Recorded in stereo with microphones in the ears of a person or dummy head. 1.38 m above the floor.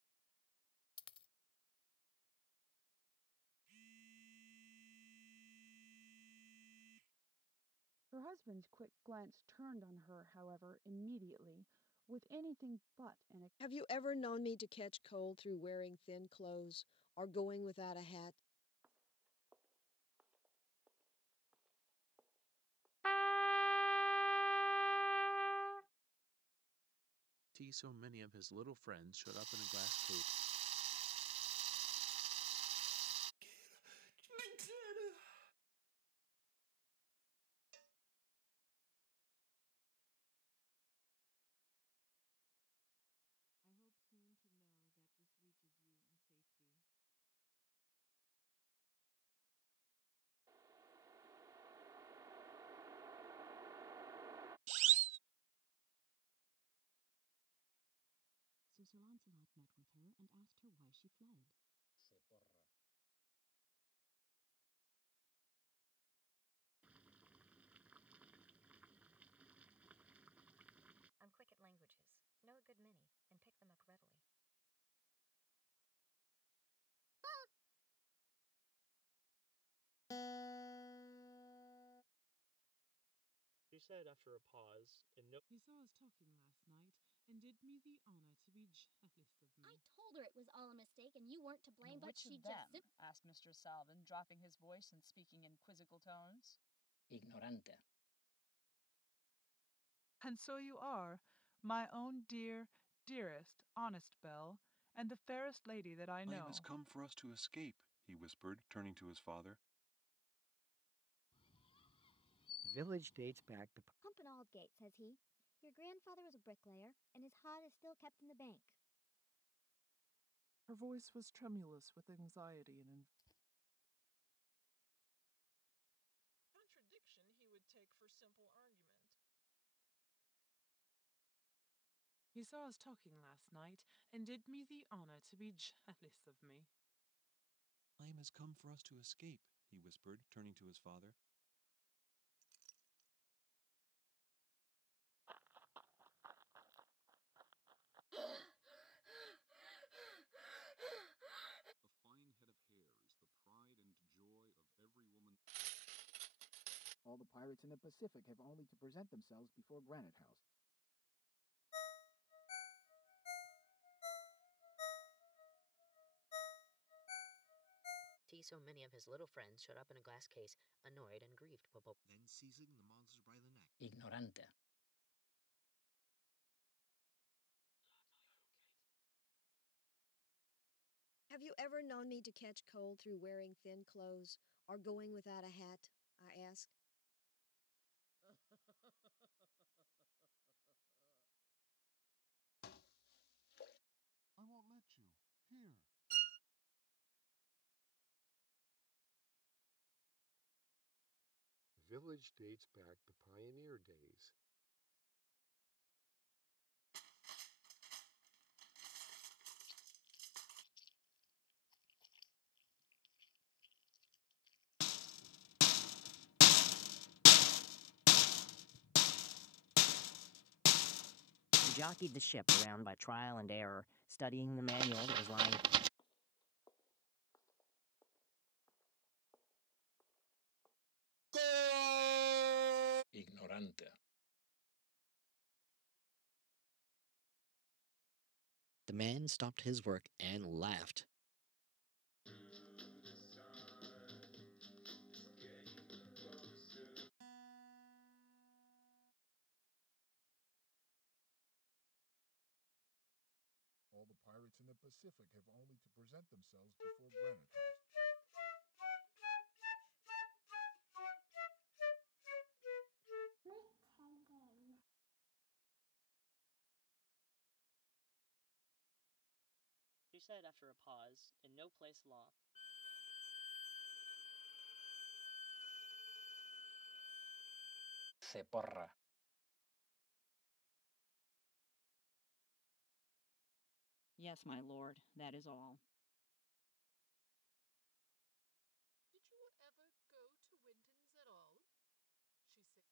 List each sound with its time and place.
1.0 s a dropped coin: 30° left (ahead or behind)
3.7 s a phone buzzing: 70° right (ahead or behind)
8.1 s a woman speaking: 20° right (ahead or behind)
13.6 s a woman speaking: 30° left (ahead or behind)
18.8 s footsteps: 10° right (ahead or behind); by 22.9 s 5° right (ahead or behind)
23.0 s a trumpet: centre (ahead or behind)
27.6 s a man speaking: 55° right (ahead or behind)
29.2 s a drill: 40° right (ahead or behind)
33.4 s a sneeze: 55° right (ahead or behind)
37.7 s a cowbell: 85° right
43.6 s a woman speaking: 10° left (ahead or behind)
50.5 s a whoosh: 20° right (ahead or behind)
54.7 s a siren: 45° right (ahead or behind)
58.7 s a woman speaking: 25° right (ahead or behind)
62.0 s a man speaking: 25° left (ahead or behind)
66.8 s boiling: 10° right (ahead or behind)
71.2 s a woman speaking: 15° right (ahead or behind)
77.2 s a squeak: 20° right (ahead or behind)
80.1 s a guitar: 15° left (ahead or behind)
83.7 s a man speaking: 35° right (ahead or behind)
85.5 s a woman speaking: 35° right (ahead or behind)
89.6 s a woman speaking: 30° right (ahead or behind)
91.8 s a woman speaking: 20° left (ahead or behind)
97.1 s a man speaking: 55° left (ahead or behind)
100.2 s a woman speaking: centre (ahead or behind)
106.3 s a man speaking: 10° right (ahead or behind)
111.3 s a squeak: 30° left (ahead or behind)
112.6 s a man speaking: 20° right (ahead or behind)
114.0 s a woman speaking: 10° left (ahead or behind)
120.7 s a woman speaking: 25° right (ahead or behind)
123.2 s tearing paper: 20° left (ahead or behind)
126.5 s a woman speaking: 65° right (ahead or behind)
132.3 s a woman speaking: 5° right (ahead or behind)
138.0 s a man speaking: 50° right (ahead or behind)
142.4 s a clink: 90° right
145.3 s running footsteps: 15° right (ahead or behind); by 148.0 s 25° right (ahead or behind)
148.1 s breathing: centre (ahead or behind)
151.8 s a man speaking: 25° right (ahead or behind)
155.5 s cutlery clinking: 40° right (ahead or behind)
157.1 s a man speaking: 15° left (ahead or behind)
161.7 s a ringtone: 35° left (ahead or behind)
168.3 s a man speaking: 5° right (ahead or behind)
172.1 s a man speaking: 65° right (ahead or behind)
173.8 s a man speaking: 60° left (ahead or behind)
177.8 s whispering: 25° left (ahead or behind)
181.3 s a woman speaking: 50° left (ahead or behind)
188.2 s laughter: 25° right (ahead or behind)
192.6 s dishes clattering: 55° left (ahead or behind)
194.4 s a man speaking: 35° right (ahead or behind)
196.1 s a violin: 55° right (ahead or behind)
201.8 s a man speaking: 30° right (ahead or behind)
206.9 s cutlery clinking: 60° right (ahead or behind)
209.6 s chewing: 25° left (ahead or behind)
214.8 s a rattle: 90° left
221.7 s a man speaking: 5° left (ahead or behind)
224.7 s tearing paper: 30° right (ahead or behind)
226.0 s footsteps: 25° left (ahead or behind); by 230.7 s 10° left (ahead or behind)
231.3 s a shout: 60° right (ahead or behind)
233.1 s a man speaking: 50° left (ahead or behind)
238.9 s a man speaking: 45° right (ahead or behind)
242.2 s a guitar: 5° left (ahead or behind)
247.2 s a guitar: 80° right
253.9 s a man speaking: 80° right
256.8 s a flute: 70° left (ahead or behind)
263.4 s a child speaking: 35° right (ahead or behind)
270.1 s a man speaking: 35° right (ahead or behind)
272.6 s a violin: 35° left (ahead or behind)
278.2 s a man speaking: 5° right (ahead or behind)
284.2 s a woman speaking: 35° left (ahead or behind)
289.1 s a woman speaking: 70° right (ahead or behind)